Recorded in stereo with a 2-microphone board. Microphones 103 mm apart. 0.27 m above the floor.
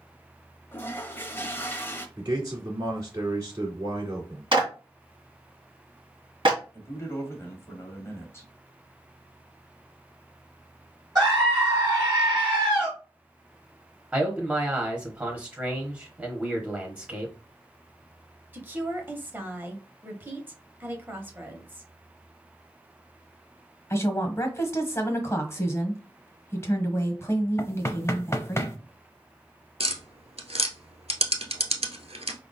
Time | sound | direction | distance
0.7 | a toilet flushing | 25° left (ahead or behind) | 0.7 m
2.2 | a man speaking | 30° right (ahead or behind) | 2 m
4.5 | a clap | 55° right (ahead or behind) | 2 m
6.7 | a man speaking | 25° left (ahead or behind) | 1.6 m
11.2 | a scream | 40° right (ahead or behind) | 2 m
14.1 | a man speaking | 10° right (ahead or behind) | 1.0 m
18.5 | a woman speaking | 20° right (ahead or behind) | 1.0 m
23.9 | a woman speaking | 25° left (ahead or behind) | 1.3 m
27.6 | knocking | 25° left (ahead or behind) | 0.6 m
29.8 | tapping | 85° right | 0.9 m